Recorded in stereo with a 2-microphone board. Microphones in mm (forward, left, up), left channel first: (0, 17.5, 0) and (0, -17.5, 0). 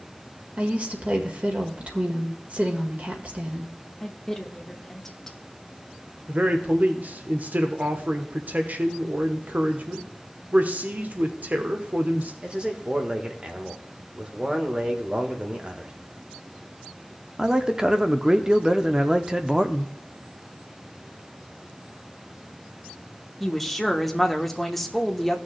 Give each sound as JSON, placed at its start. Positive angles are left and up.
{"t": 0.6, "sound": "a woman speaking", "side_deg": -50, "distance_m": 1.6}
{"t": 4.0, "sound": "a woman speaking", "side_deg": 10, "distance_m": 1.2}
{"t": 6.3, "sound": "a man speaking", "side_deg": -55, "distance_m": 1.0}
{"t": 12.4, "sound": "a man speaking", "side_deg": -35, "distance_m": 1.4}
{"t": 17.4, "sound": "a man speaking", "side_deg": -25, "distance_m": 0.7}
{"t": 23.4, "sound": "a woman speaking", "side_deg": 0, "distance_m": 1.0}